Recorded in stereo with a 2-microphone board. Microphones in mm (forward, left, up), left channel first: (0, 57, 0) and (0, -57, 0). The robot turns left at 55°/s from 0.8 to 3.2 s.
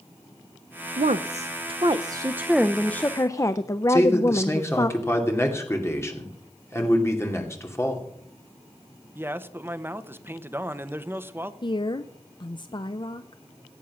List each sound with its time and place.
1.0 s a woman speaking: 85° right, 0.5 m; by 4.9 s 150° left, 0.5 m
3.9 s a man speaking: 25° left (ahead or behind), 2.5 m
9.2 s a man speaking: 20° right (ahead or behind), 0.8 m
11.6 s a woman speaking: 45° left (ahead or behind), 0.5 m